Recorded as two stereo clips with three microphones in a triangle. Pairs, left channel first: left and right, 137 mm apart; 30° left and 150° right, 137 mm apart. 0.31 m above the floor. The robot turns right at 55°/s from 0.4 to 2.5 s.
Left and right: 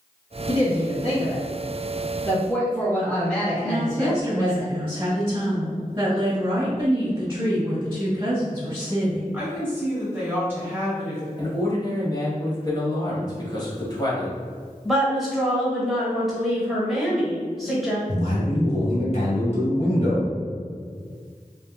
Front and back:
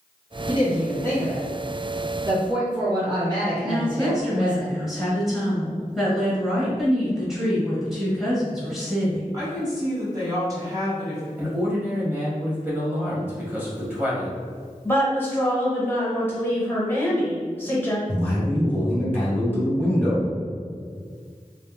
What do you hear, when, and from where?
0.5 s a woman speaking: 60° left, 1.6 m; by 4.6 s 170° left, 1.6 m
3.6 s a woman speaking: 65° right, 1.4 m
9.3 s a woman speaking: 145° right, 1.5 m
11.4 s a man speaking: 140° left, 1.1 m
14.8 s a woman speaking: 5° right, 1.0 m
18.1 s a man speaking: 105° left, 1.9 m